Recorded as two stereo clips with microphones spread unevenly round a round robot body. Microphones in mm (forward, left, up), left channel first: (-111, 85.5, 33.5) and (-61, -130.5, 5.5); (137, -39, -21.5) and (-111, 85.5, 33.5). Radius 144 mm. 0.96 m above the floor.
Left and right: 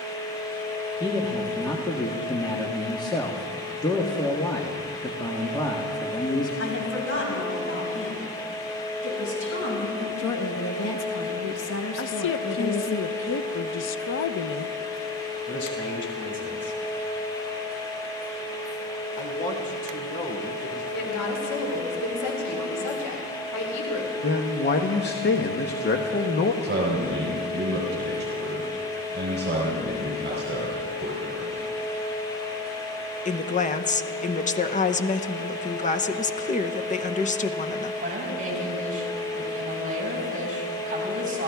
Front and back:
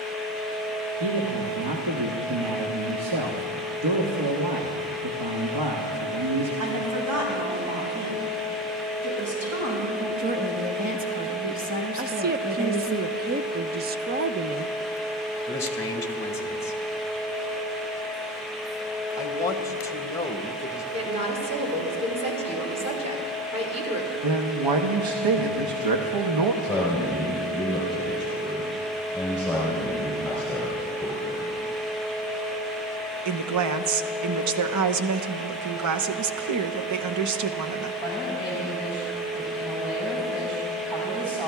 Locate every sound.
1.0 s a man speaking: 175° left, 1.5 m
6.6 s a woman speaking: 125° left, 6.5 m
10.2 s a woman speaking: 90° left, 1.4 m
12.0 s a woman speaking: 95° left, 0.6 m
15.5 s a man speaking: 50° left, 2.5 m
19.2 s a man speaking: 45° left, 1.3 m
20.9 s a woman speaking: 85° left, 3.5 m
24.2 s a man speaking: 150° left, 1.1 m
26.6 s a man speaking: 120° right, 3.5 m
33.2 s a woman speaking: 160° left, 0.9 m
38.0 s a woman speaking: 130° right, 6 m